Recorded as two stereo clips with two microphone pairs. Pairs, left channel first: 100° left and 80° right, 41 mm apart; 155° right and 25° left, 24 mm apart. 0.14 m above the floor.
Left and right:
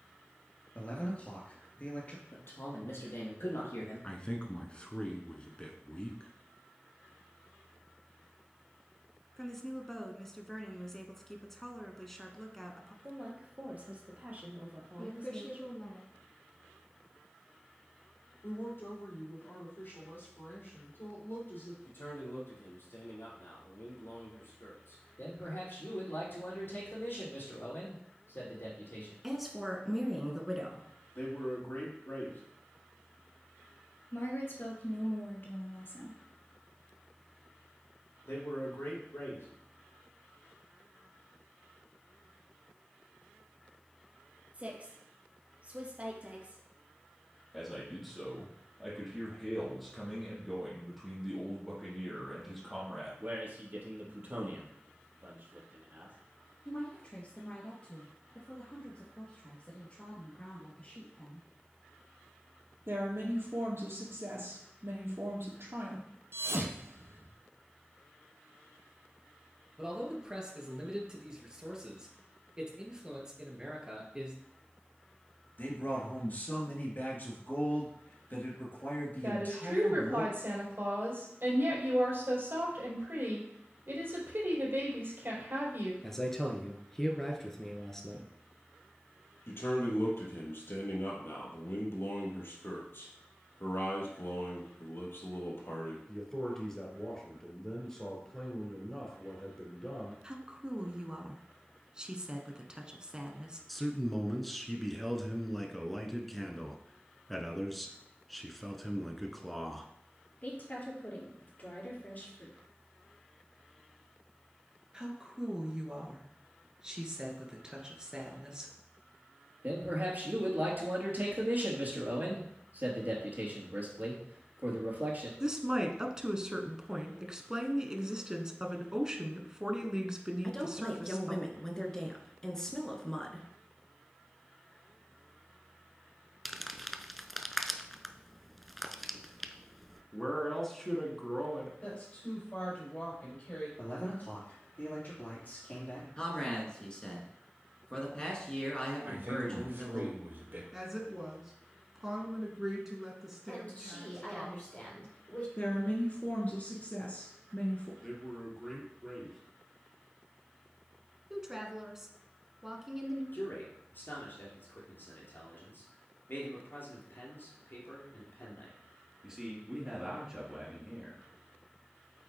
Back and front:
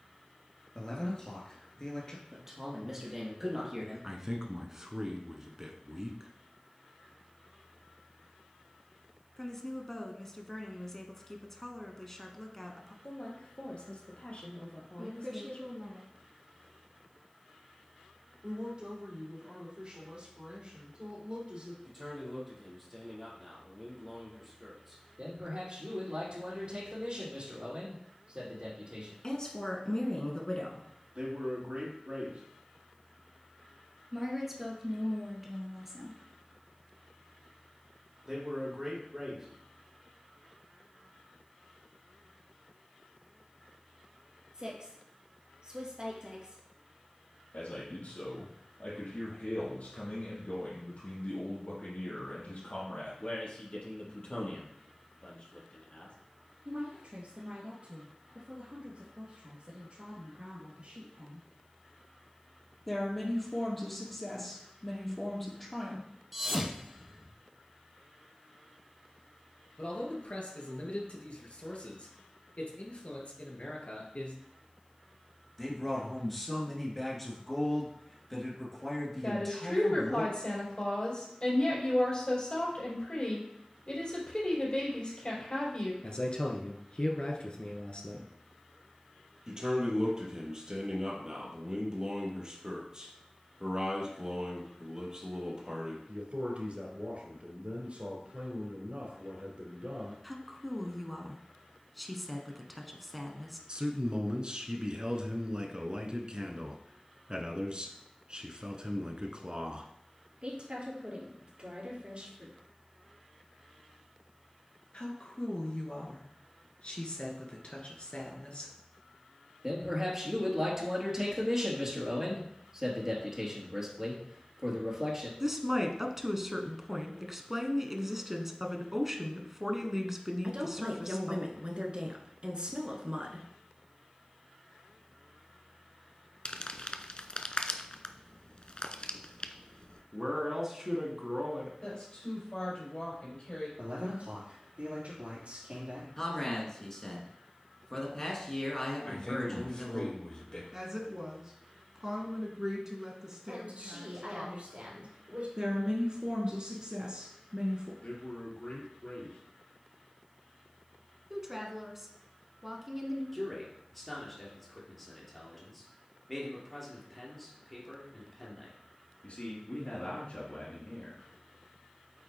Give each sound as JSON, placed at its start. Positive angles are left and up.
{"t": 0.8, "sound": "a man speaking", "azimuth_deg": 150, "distance_m": 2.5}
{"t": 2.3, "sound": "a man speaking", "azimuth_deg": 105, "distance_m": 3.0}
{"t": 4.0, "sound": "a man speaking", "azimuth_deg": 75, "distance_m": 1.1}
{"t": 9.4, "sound": "a woman speaking", "azimuth_deg": 170, "distance_m": 1.0}
{"t": 13.0, "sound": "a woman speaking", "azimuth_deg": -125, "distance_m": 2.5}
{"t": 15.0, "sound": "a woman speaking", "azimuth_deg": 100, "distance_m": 1.2}
{"t": 18.4, "sound": "a woman speaking", "azimuth_deg": 80, "distance_m": 4.5}
{"t": 21.9, "sound": "a man speaking", "azimuth_deg": 115, "distance_m": 4.5}
{"t": 25.2, "sound": "a man speaking", "azimuth_deg": 75, "distance_m": 4.0}
{"t": 29.2, "sound": "a woman speaking", "azimuth_deg": -160, "distance_m": 1.5}
{"t": 31.1, "sound": "a man speaking", "azimuth_deg": 65, "distance_m": 4.0}
{"t": 34.1, "sound": "a woman speaking", "azimuth_deg": 105, "distance_m": 2.5}
{"t": 38.3, "sound": "a man speaking", "azimuth_deg": 105, "distance_m": 5.0}
{"t": 44.5, "sound": "a woman speaking", "azimuth_deg": -25, "distance_m": 2.5}
{"t": 47.5, "sound": "a man speaking", "azimuth_deg": -165, "distance_m": 4.0}
{"t": 53.2, "sound": "a man speaking", "azimuth_deg": -120, "distance_m": 3.5}
{"t": 56.6, "sound": "a woman speaking", "azimuth_deg": 45, "distance_m": 2.5}
{"t": 62.9, "sound": "a woman speaking", "azimuth_deg": -70, "distance_m": 3.5}
{"t": 66.3, "sound": "a thud", "azimuth_deg": -55, "distance_m": 1.0}
{"t": 69.8, "sound": "a man speaking", "azimuth_deg": -145, "distance_m": 2.5}
{"t": 75.6, "sound": "a man speaking", "azimuth_deg": 125, "distance_m": 2.5}
{"t": 79.2, "sound": "a woman speaking", "azimuth_deg": -110, "distance_m": 4.5}
{"t": 86.0, "sound": "a man speaking", "azimuth_deg": 180, "distance_m": 1.7}
{"t": 89.5, "sound": "a man speaking", "azimuth_deg": 85, "distance_m": 3.0}
{"t": 96.1, "sound": "a man speaking", "azimuth_deg": 30, "distance_m": 3.0}
{"t": 100.2, "sound": "a woman speaking", "azimuth_deg": -65, "distance_m": 1.0}
{"t": 103.7, "sound": "a man speaking", "azimuth_deg": 15, "distance_m": 1.3}
{"t": 110.4, "sound": "a woman speaking", "azimuth_deg": 60, "distance_m": 3.5}
{"t": 114.9, "sound": "a woman speaking", "azimuth_deg": -145, "distance_m": 1.9}
{"t": 119.6, "sound": "a man speaking", "azimuth_deg": -40, "distance_m": 3.0}
{"t": 125.4, "sound": "a woman speaking", "azimuth_deg": -30, "distance_m": 1.1}
{"t": 130.4, "sound": "a woman speaking", "azimuth_deg": 30, "distance_m": 1.6}
{"t": 136.4, "sound": "crumpling", "azimuth_deg": -165, "distance_m": 0.6}
{"t": 140.1, "sound": "a man speaking", "azimuth_deg": 35, "distance_m": 1.7}
{"t": 141.8, "sound": "a woman speaking", "azimuth_deg": 160, "distance_m": 5.0}
{"t": 143.8, "sound": "a man speaking", "azimuth_deg": 55, "distance_m": 4.0}
{"t": 146.2, "sound": "a man speaking", "azimuth_deg": 155, "distance_m": 1.8}
{"t": 149.0, "sound": "a man speaking", "azimuth_deg": -110, "distance_m": 4.0}
{"t": 150.7, "sound": "a woman speaking", "azimuth_deg": -5, "distance_m": 1.6}
{"t": 153.5, "sound": "a woman speaking", "azimuth_deg": 50, "distance_m": 4.0}
{"t": 155.6, "sound": "a woman speaking", "azimuth_deg": 65, "distance_m": 1.7}
{"t": 158.0, "sound": "a man speaking", "azimuth_deg": -175, "distance_m": 3.0}
{"t": 161.3, "sound": "a woman speaking", "azimuth_deg": -25, "distance_m": 1.3}
{"t": 163.3, "sound": "a man speaking", "azimuth_deg": 125, "distance_m": 3.5}
{"t": 169.2, "sound": "a man speaking", "azimuth_deg": -150, "distance_m": 2.5}